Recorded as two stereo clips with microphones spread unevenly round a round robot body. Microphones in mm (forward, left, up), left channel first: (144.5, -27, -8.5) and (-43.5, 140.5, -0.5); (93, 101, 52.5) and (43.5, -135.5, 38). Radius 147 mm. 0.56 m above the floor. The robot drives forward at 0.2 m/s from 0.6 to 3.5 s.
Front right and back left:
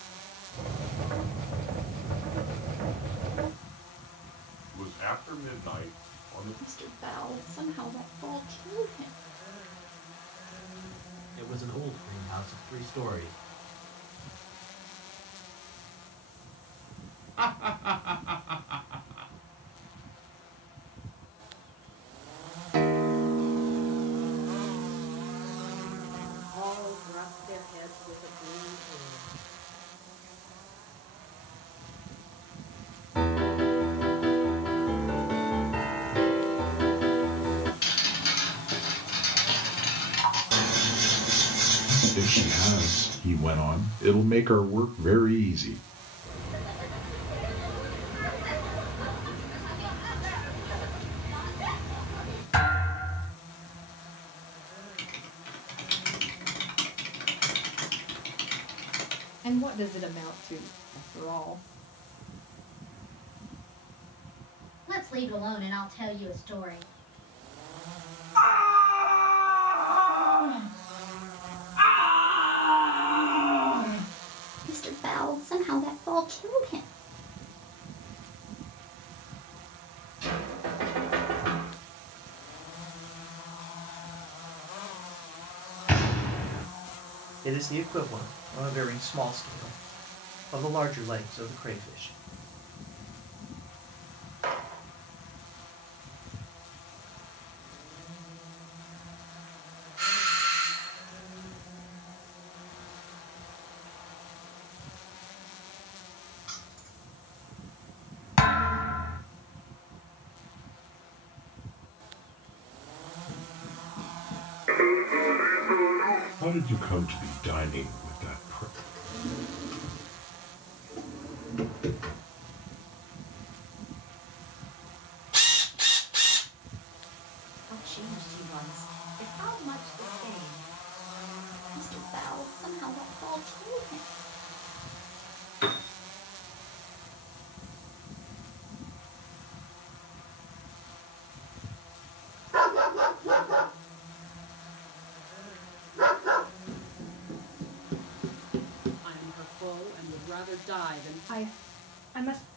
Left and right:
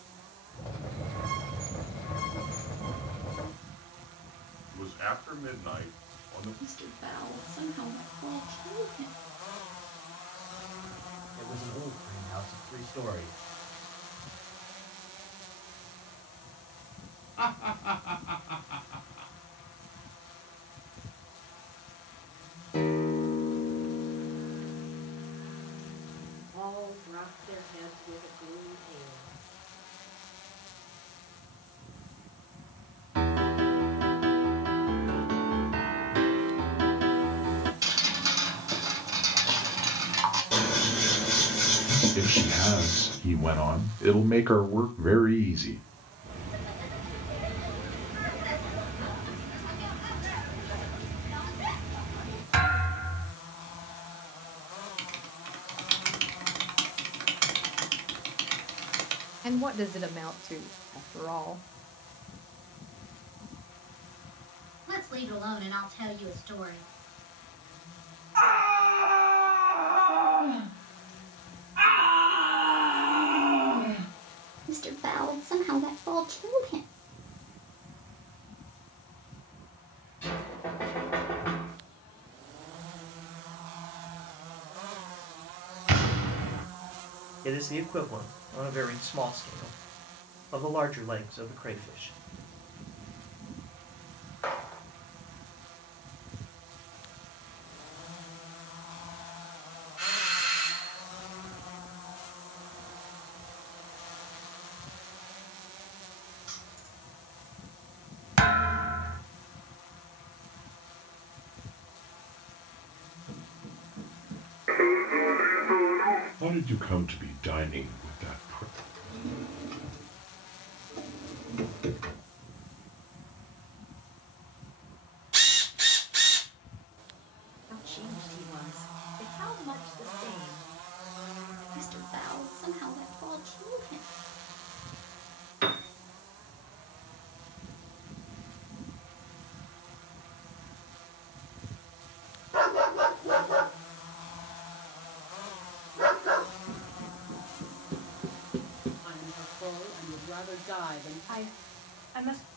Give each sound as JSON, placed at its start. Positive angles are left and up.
{"t": 4.7, "sound": "a man speaking", "azimuth_deg": -105, "distance_m": 3.0}
{"t": 6.6, "sound": "a woman speaking", "azimuth_deg": -140, "distance_m": 1.1}
{"t": 11.3, "sound": "a man speaking", "azimuth_deg": 170, "distance_m": 2.5}
{"t": 17.4, "sound": "laughter", "azimuth_deg": 105, "distance_m": 1.5}
{"t": 22.7, "sound": "a guitar", "azimuth_deg": 145, "distance_m": 0.6}
{"t": 26.5, "sound": "a woman speaking", "azimuth_deg": -155, "distance_m": 1.8}
{"t": 33.1, "sound": "a piano", "azimuth_deg": -130, "distance_m": 0.6}
{"t": 37.8, "sound": "dripping", "azimuth_deg": -40, "distance_m": 1.0}
{"t": 40.5, "sound": "scissors", "azimuth_deg": 165, "distance_m": 1.4}
{"t": 42.1, "sound": "a man speaking", "azimuth_deg": -175, "distance_m": 0.8}
{"t": 46.2, "sound": "laughter", "azimuth_deg": -140, "distance_m": 1.5}
{"t": 52.5, "sound": "a thud", "azimuth_deg": -105, "distance_m": 2.5}
{"t": 55.0, "sound": "writing", "azimuth_deg": -105, "distance_m": 0.8}
{"t": 59.4, "sound": "a woman speaking", "azimuth_deg": -20, "distance_m": 0.6}
{"t": 64.9, "sound": "a woman speaking", "azimuth_deg": -110, "distance_m": 3.0}
{"t": 68.3, "sound": "a scream", "azimuth_deg": -70, "distance_m": 1.8}
{"t": 74.7, "sound": "a woman speaking", "azimuth_deg": -120, "distance_m": 0.8}
{"t": 80.2, "sound": "knocking", "azimuth_deg": 160, "distance_m": 1.3}
{"t": 85.9, "sound": "an explosion", "azimuth_deg": -125, "distance_m": 0.9}
{"t": 87.4, "sound": "a man speaking", "azimuth_deg": -165, "distance_m": 1.1}
{"t": 94.4, "sound": "a gunshot", "azimuth_deg": 160, "distance_m": 0.9}
{"t": 100.0, "sound": "a doorbell", "azimuth_deg": 175, "distance_m": 1.9}
{"t": 106.5, "sound": "keys jangling", "azimuth_deg": -135, "distance_m": 1.9}
{"t": 108.4, "sound": "a thud", "azimuth_deg": -70, "distance_m": 1.3}
{"t": 113.3, "sound": "footsteps", "azimuth_deg": -95, "distance_m": 2.5}
{"t": 114.7, "sound": "singing", "azimuth_deg": -160, "distance_m": 0.6}
{"t": 116.4, "sound": "a man speaking", "azimuth_deg": -90, "distance_m": 1.1}
{"t": 118.7, "sound": "a drawer", "azimuth_deg": -135, "distance_m": 2.0}
{"t": 125.3, "sound": "a drill", "azimuth_deg": -145, "distance_m": 0.5}
{"t": 127.7, "sound": "a woman speaking", "azimuth_deg": 165, "distance_m": 1.4}
{"t": 131.8, "sound": "a woman speaking", "azimuth_deg": -110, "distance_m": 2.0}
{"t": 135.6, "sound": "a piano", "azimuth_deg": -75, "distance_m": 1.0}
{"t": 142.5, "sound": "a dog barking", "azimuth_deg": -170, "distance_m": 2.0}
{"t": 146.7, "sound": "footsteps", "azimuth_deg": -130, "distance_m": 2.0}
{"t": 149.0, "sound": "a woman speaking", "azimuth_deg": 155, "distance_m": 0.9}
{"t": 151.3, "sound": "a woman speaking", "azimuth_deg": -110, "distance_m": 2.0}